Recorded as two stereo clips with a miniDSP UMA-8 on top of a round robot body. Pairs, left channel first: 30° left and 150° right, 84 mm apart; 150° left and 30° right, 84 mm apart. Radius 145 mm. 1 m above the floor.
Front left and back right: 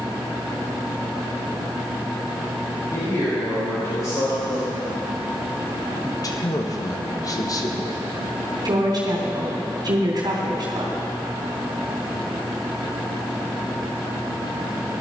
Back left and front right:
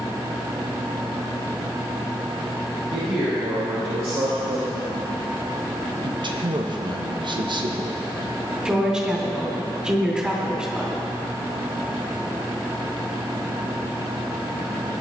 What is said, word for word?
Terrifying, said Sybil. George Chemical, Junior Travelers Club.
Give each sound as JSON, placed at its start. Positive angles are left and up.
{"t": 2.9, "sound": "a man speaking", "azimuth_deg": -20, "distance_m": 6.0}
{"t": 6.0, "sound": "a man speaking", "azimuth_deg": -10, "distance_m": 1.9}
{"t": 8.7, "sound": "a woman speaking", "azimuth_deg": -110, "distance_m": 3.0}